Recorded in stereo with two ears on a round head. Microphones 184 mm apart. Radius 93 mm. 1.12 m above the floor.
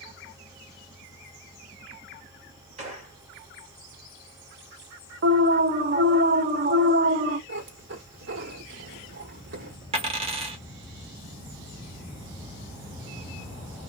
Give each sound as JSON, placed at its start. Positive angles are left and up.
{"t": 2.8, "sound": "a gunshot", "side_deg": -35, "distance_m": 1.1}
{"t": 5.2, "sound": "an alarm", "side_deg": -45, "distance_m": 0.5}
{"t": 7.5, "sound": "a cat meowing", "side_deg": -60, "distance_m": 1.2}
{"t": 9.9, "sound": "a dropped coin", "side_deg": -25, "distance_m": 0.8}